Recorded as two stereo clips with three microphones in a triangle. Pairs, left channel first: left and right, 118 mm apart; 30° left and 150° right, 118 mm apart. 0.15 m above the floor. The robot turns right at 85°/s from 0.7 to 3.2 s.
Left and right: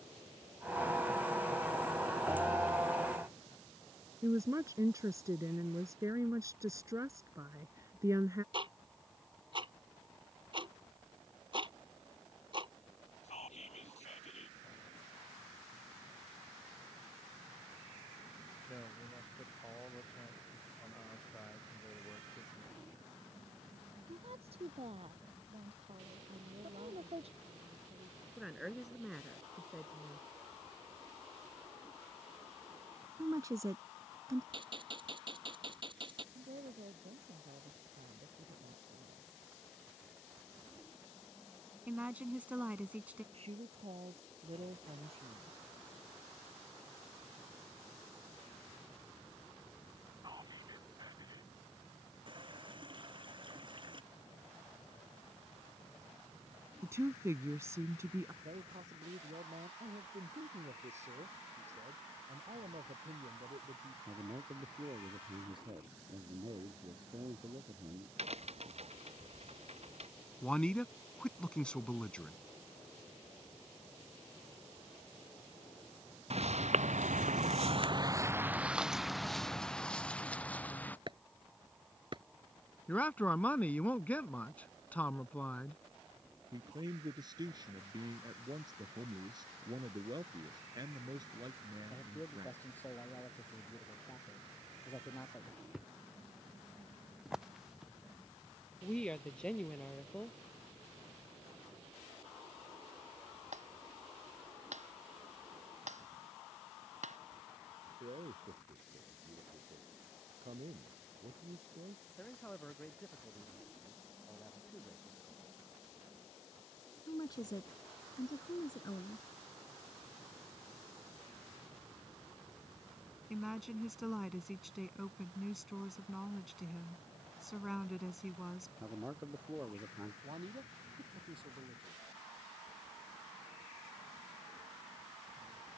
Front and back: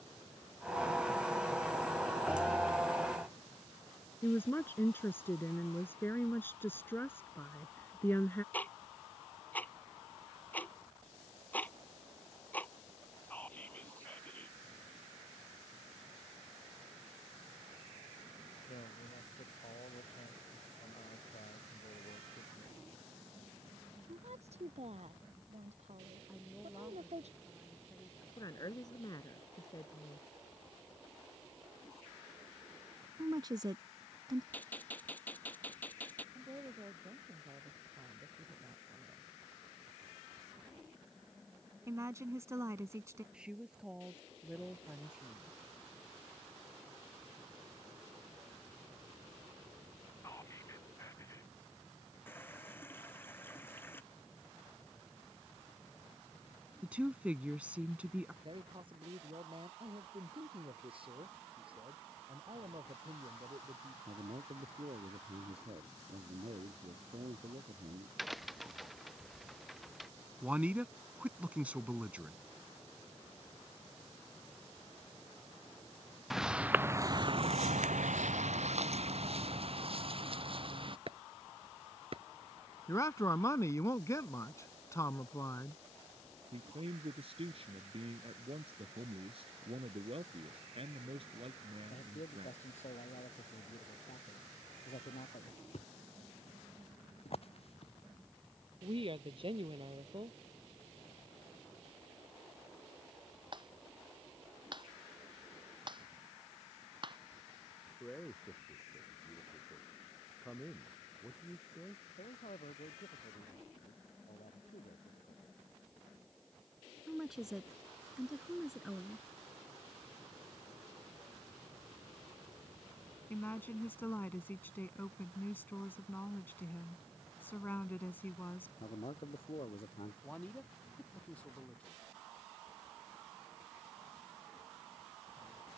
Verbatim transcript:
He was much interested in and was very much distressed by the unhappy So we have to put all the tanks on our side and go to work with me. Well, that's too bad. Don't Polly, I'm real lonely here, honestly. What on earth is the matter? He said to me. How much is it? And the boy was all jumping all the time, but he did not bother. Imagine his delight as each day. She recalled little Frenchie. The two figures seemed to be... Very possibly the old man. I have been thinking of this, sir, he said, and I am of opinion that it would be... Now the mark of the floor was upon his head, as the maid, who had stolen to look at him... Juanita, quit looking so belligerent. You're after our money, you won't get much, Tom replied. He claimed the distinction of being at once the homeliest, one of the wealthiest, and the most liked man in France. I have told our relatives you're a beautiful Catholic, but I did not that you... We are the genuine article. Pray, sister, said the beautiful person. Come in. What do you say? There is, however, a great difficulty in this case, or rather two great difficulties. How much is it, and to whom is it owing? Imagine his delight as each day opened new stores of knowledge to him, surrounded as he was. Now the mark of the floor was upon... Juanita, quit looking so belligerent.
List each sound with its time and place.
4.2 s a woman speaking: 35° right
8.5 s ticking: 45° right
13.2 s whispering: 105° left
18.7 s a man speaking: 5° left
24.1 s a woman speaking: 125° right
26.3 s a woman speaking: 65° right
28.4 s a woman speaking: 5° right
33.2 s a woman speaking: 130° right
34.5 s a gunshot: 45° right
36.4 s a woman speaking: 85° right
41.9 s a woman speaking: 150° right
43.3 s a woman speaking: 70° right
50.2 s whispering: 35° right
52.3 s a running tap: 45° right
56.8 s a woman speaking: 90° right
58.4 s a man speaking: 105° right
59.8 s a man speaking: 110° right
64.1 s a man speaking: 130° right
68.2 s a crack: 60° right
70.4 s a man speaking: 155° left
76.3 s footsteps: 60° right; by 81.0 s 165° left
81.1 s chopping: 130° right
82.9 s a man speaking: 30° left
86.5 s a man speaking: 135° right
91.9 s a man speaking: 15° left
95.7 s a thud: 5° right
98.8 s a woman speaking: 170° left
103.5 s a clap: 100° right
108.0 s a man speaking: 55° right
112.2 s a man speaking: 10° left
117.1 s a woman speaking: 125° left
123.3 s a woman speaking: 5° right
128.8 s a man speaking: 10° right
130.2 s a man speaking: 50° right